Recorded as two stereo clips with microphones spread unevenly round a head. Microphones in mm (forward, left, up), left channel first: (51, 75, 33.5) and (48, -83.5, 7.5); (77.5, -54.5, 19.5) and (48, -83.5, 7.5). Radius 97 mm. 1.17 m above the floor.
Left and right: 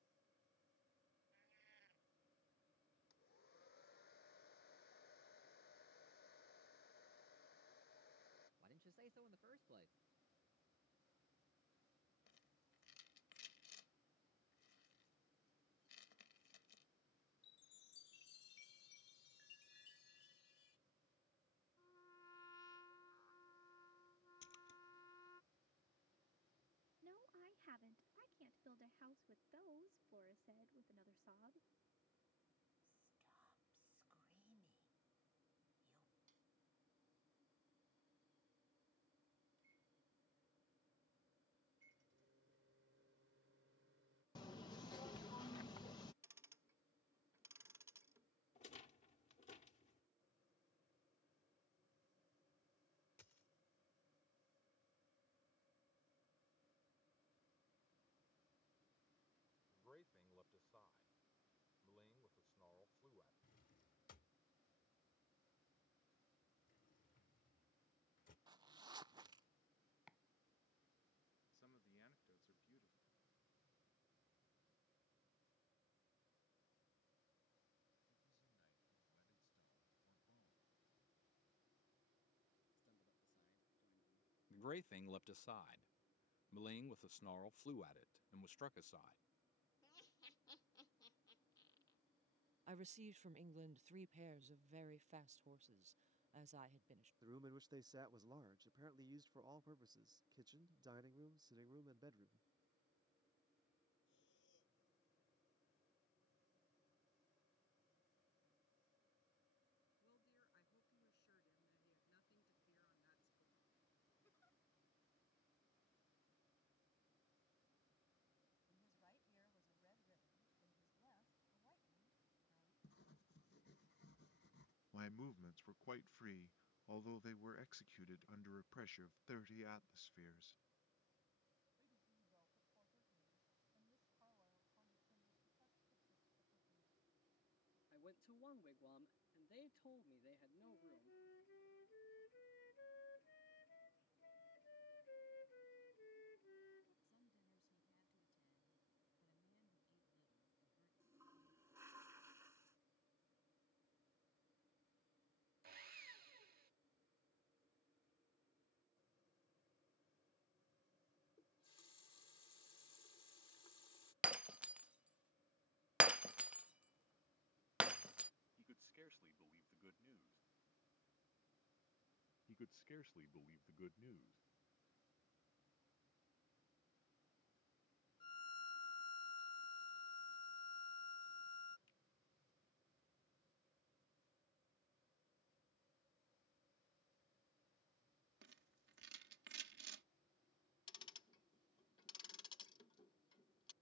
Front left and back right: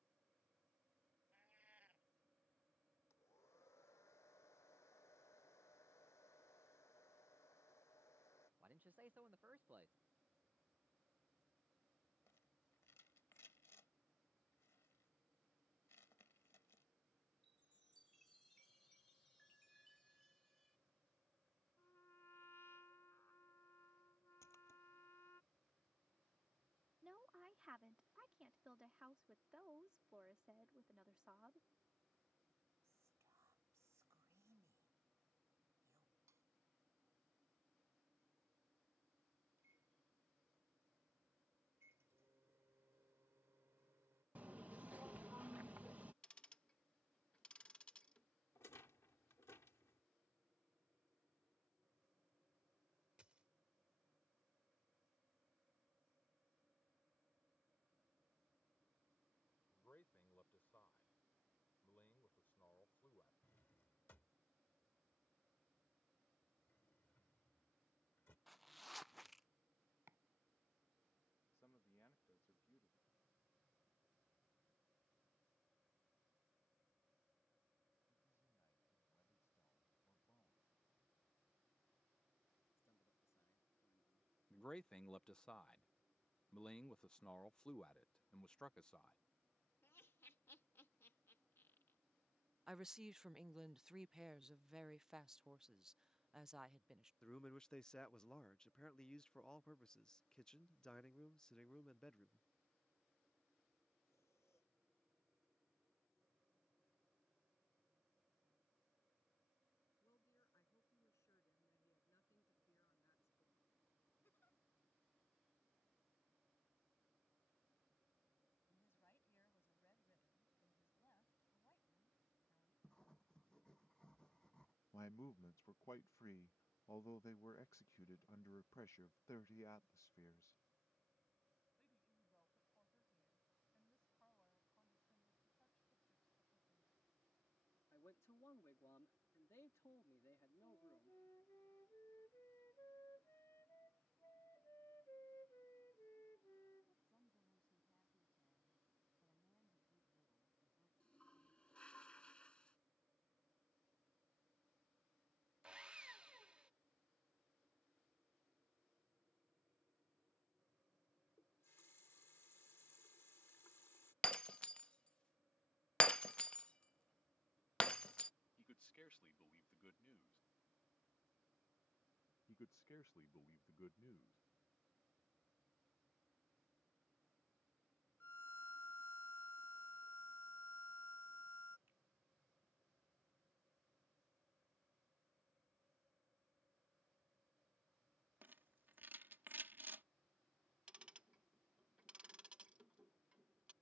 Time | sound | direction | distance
1.3 | a cat meowing | 80° right | ?
3.1 | a hair dryer | 70° left | ?
8.6 | a man speaking | 100° right | ?
12.3 | a rattle | 80° left | ?
17.4 | a chime | 130° left | ?
21.8 | a trumpet | 25° left | ?
24.4 | a splash | 90° left | ?
27.0 | a woman speaking | 65° right | ?
32.8 | whispering | 175° right | ?
36.3 | a snare drum | 145° right | ?
39.6 | a microwave | 115° right | ?
44.4 | knocking | 160° left | ?
46.2 | ticking | 15° right | ?
48.5 | a rattle | 45° left | ?
53.2 | a dropped coin | 145° left | ?
59.7 | a man speaking | 5° left | ?
63.4 | a drawer | 75° left | ?
68.5 | a zipper | 65° right | ?
70.1 | chopping | straight behind | ?
71.5 | a man speaking | 115° left | ?
78.1 | a man speaking | 100° left | ?
82.7 | a man speaking | 50° left | ?
84.5 | a man speaking | 130° left | ?
89.8 | laughter | 20° left | ?
92.7 | a woman speaking | 70° right | ?
97.2 | a man speaking | 35° right | ?
104.1 | breathing | 100° left | ?
110.0 | a woman speaking | 75° left | ?
114.2 | a giggle | 15° left | ?
118.7 | a woman speaking | 20° left | ?
122.8 | writing | 130° left | ?
124.9 | a man speaking | 90° left | ?
131.8 | a woman speaking | 25° right | ?
137.9 | a man speaking | 60° left | ?
140.6 | a flute | 90° left | ?
147.0 | a woman speaking | 125° left | ?
151.0 | a toilet flushing | 15° right | ?
155.6 | sawing | 60° right | ?
161.4 | a running tap | 30° left | ?
164.2 | breaking glass | 5° right | ?
168.6 | a man speaking | 15° right | ?
172.5 | a man speaking | 50° left | ?
178.2 | a violin | 35° left | ?
181.9 | a finger snap | 160° left | ?
188.4 | a rattle | 100° right | ?
190.9 | ticking | 155° left | ?